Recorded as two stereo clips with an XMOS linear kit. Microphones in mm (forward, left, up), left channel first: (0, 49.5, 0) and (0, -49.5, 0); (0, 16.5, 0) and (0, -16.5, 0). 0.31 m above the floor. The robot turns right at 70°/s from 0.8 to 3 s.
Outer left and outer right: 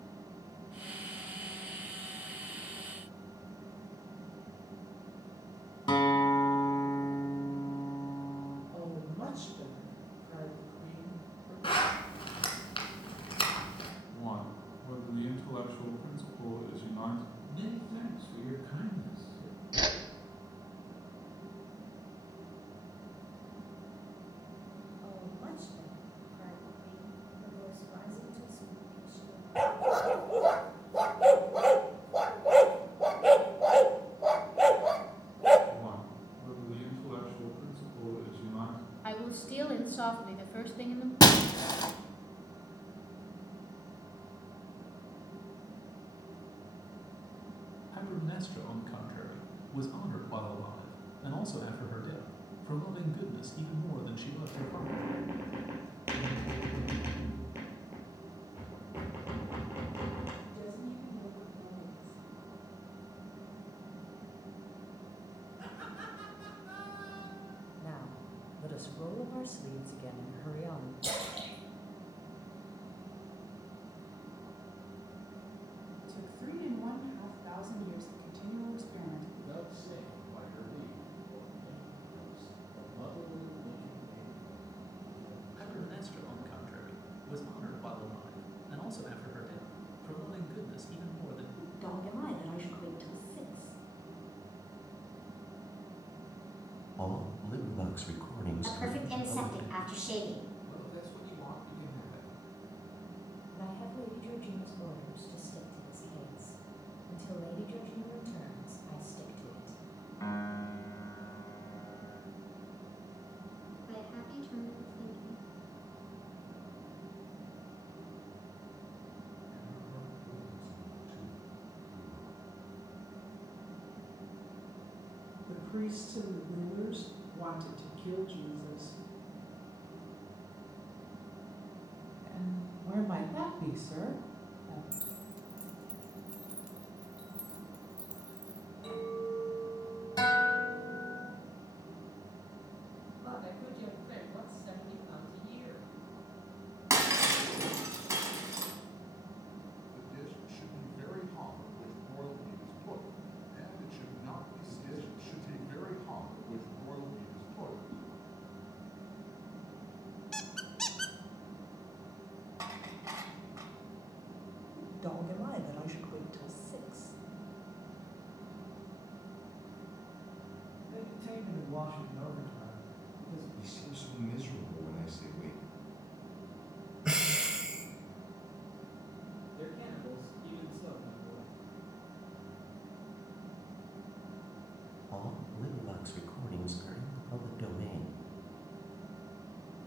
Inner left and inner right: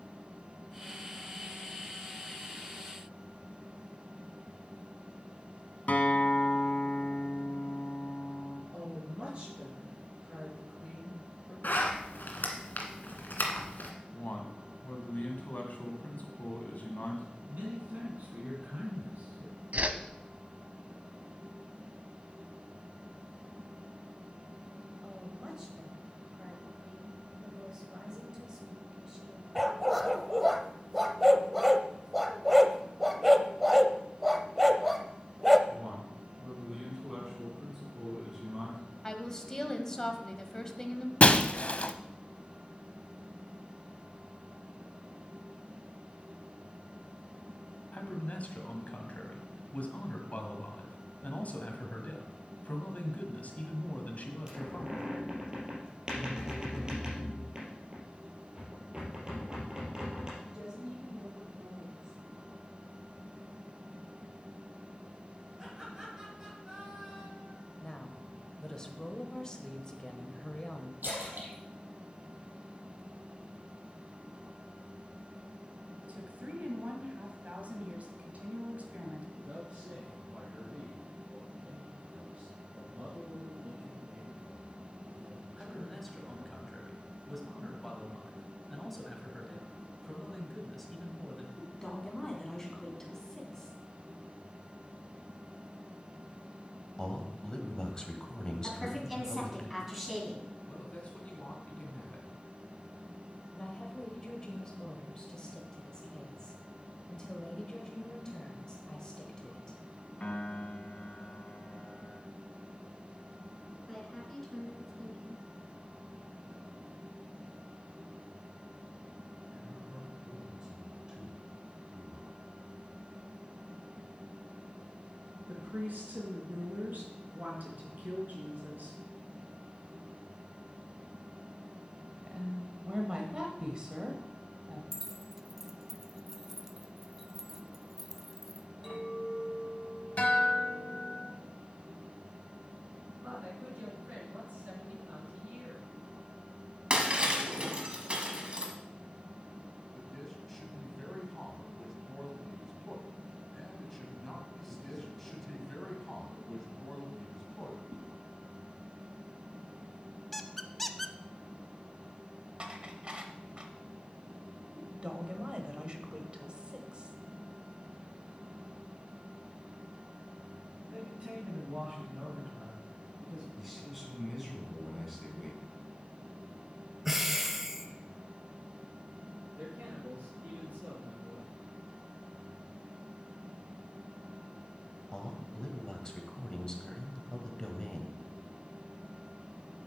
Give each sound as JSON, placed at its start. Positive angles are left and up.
{"t": 5.9, "sound": "a guitar", "side_deg": 55, "distance_m": 0.8}
{"t": 8.7, "sound": "a woman speaking", "side_deg": -35, "distance_m": 5.5}
{"t": 11.6, "sound": "a zipper", "side_deg": 75, "distance_m": 1.7}
{"t": 14.1, "sound": "a man speaking", "side_deg": 60, "distance_m": 2.0}
{"t": 17.4, "sound": "a man speaking", "side_deg": -60, "distance_m": 2.5}
{"t": 19.7, "sound": "a whoosh", "side_deg": -55, "distance_m": 0.7}
{"t": 25.0, "sound": "a woman speaking", "side_deg": -20, "distance_m": 1.5}
{"t": 29.6, "sound": "a dog barking", "side_deg": -5, "distance_m": 0.6}
{"t": 35.7, "sound": "a man speaking", "side_deg": -10, "distance_m": 3.5}
{"t": 39.0, "sound": "a woman speaking", "side_deg": 20, "distance_m": 1.3}
{"t": 41.2, "sound": "breaking glass", "side_deg": 45, "distance_m": 0.6}
{"t": 47.9, "sound": "a man speaking", "side_deg": 55, "distance_m": 1.7}
{"t": 54.5, "sound": "a squeak", "side_deg": -25, "distance_m": 3.5}
{"t": 60.4, "sound": "a woman speaking", "side_deg": -25, "distance_m": 6.0}
{"t": 65.6, "sound": "laughter", "side_deg": -25, "distance_m": 6.0}
{"t": 67.8, "sound": "a woman speaking", "side_deg": 25, "distance_m": 1.1}
{"t": 71.0, "sound": "a splash", "side_deg": -80, "distance_m": 6.5}
{"t": 76.0, "sound": "a woman speaking", "side_deg": -55, "distance_m": 2.0}
{"t": 79.3, "sound": "a man speaking", "side_deg": -50, "distance_m": 3.5}
{"t": 85.6, "sound": "a man speaking", "side_deg": 0, "distance_m": 2.0}
{"t": 91.6, "sound": "a woman speaking", "side_deg": 15, "distance_m": 2.5}
{"t": 97.0, "sound": "a man speaking", "side_deg": 25, "distance_m": 1.7}
{"t": 98.6, "sound": "a woman speaking", "side_deg": -10, "distance_m": 2.0}
{"t": 100.7, "sound": "a woman speaking", "side_deg": 45, "distance_m": 3.0}
{"t": 103.6, "sound": "a woman speaking", "side_deg": 25, "distance_m": 1.3}
{"t": 110.2, "sound": "a piano", "side_deg": 40, "distance_m": 1.3}
{"t": 113.9, "sound": "a woman speaking", "side_deg": 5, "distance_m": 3.5}
{"t": 119.5, "sound": "a man speaking", "side_deg": -20, "distance_m": 1.6}
{"t": 125.5, "sound": "a woman speaking", "side_deg": -70, "distance_m": 4.0}
{"t": 132.2, "sound": "a woman speaking", "side_deg": -30, "distance_m": 1.2}
{"t": 134.9, "sound": "keys jangling", "side_deg": -10, "distance_m": 0.6}
{"t": 138.8, "sound": "a clink", "side_deg": -10, "distance_m": 6.0}
{"t": 140.2, "sound": "a guitar", "side_deg": 45, "distance_m": 1.6}
{"t": 143.2, "sound": "a woman speaking", "side_deg": -65, "distance_m": 4.0}
{"t": 146.9, "sound": "breaking glass", "side_deg": -35, "distance_m": 1.4}
{"t": 149.9, "sound": "a man speaking", "side_deg": 5, "distance_m": 2.0}
{"t": 154.7, "sound": "a man speaking", "side_deg": 10, "distance_m": 2.5}
{"t": 157.9, "sound": "a whoosh", "side_deg": -70, "distance_m": 2.0}
{"t": 160.3, "sound": "a squeak", "side_deg": 5, "distance_m": 0.6}
{"t": 162.6, "sound": "dishes clattering", "side_deg": -35, "distance_m": 0.9}
{"t": 164.8, "sound": "a woman speaking", "side_deg": -35, "distance_m": 1.2}
{"t": 170.8, "sound": "a man speaking", "side_deg": -40, "distance_m": 2.0}
{"t": 173.6, "sound": "a man speaking", "side_deg": -5, "distance_m": 3.5}
{"t": 177.1, "sound": "breathing", "side_deg": -10, "distance_m": 1.1}
{"t": 179.5, "sound": "a man speaking", "side_deg": -80, "distance_m": 4.5}
{"t": 185.1, "sound": "a man speaking", "side_deg": 25, "distance_m": 1.7}